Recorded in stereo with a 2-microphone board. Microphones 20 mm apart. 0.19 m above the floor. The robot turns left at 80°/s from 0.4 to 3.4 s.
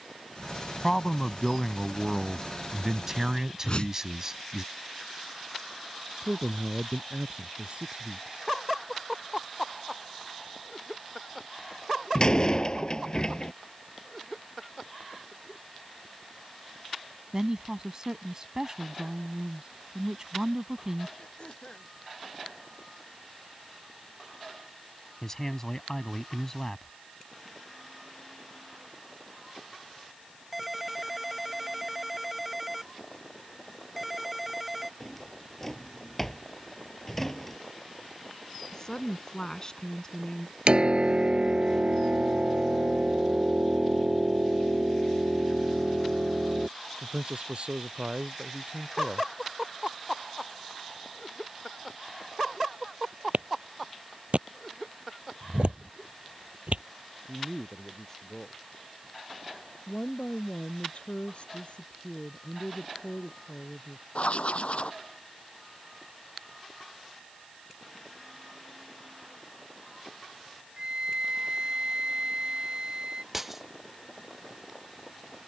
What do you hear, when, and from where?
0.8 s a man speaking: 20° left (ahead or behind); by 4.6 s 25° right (ahead or behind)
3.6 s a whoosh: 60° left (ahead or behind)
6.2 s a man speaking: 60° right (ahead or behind)
12.2 s a door slam: 40° left (ahead or behind)
17.3 s a woman speaking: 30° right (ahead or behind)
21.2 s throat clearing: 55° left (ahead or behind)
25.2 s a man speaking: 25° left (ahead or behind)
30.5 s a ringtone: 5° right (ahead or behind)
35.0 s a drawer: 15° left (ahead or behind)
38.7 s a woman speaking: 35° left (ahead or behind)
40.7 s a piano: 55° right (ahead or behind)
47.0 s a man speaking: 60° right (ahead or behind)
53.3 s a clap: 75° right (ahead or behind)
57.3 s a man speaking: 25° left (ahead or behind)
59.9 s a woman speaking: 65° left (ahead or behind)
64.2 s writing: 85° left
70.8 s a flute: 45° right (ahead or behind)
73.3 s breaking glass: 10° right (ahead or behind)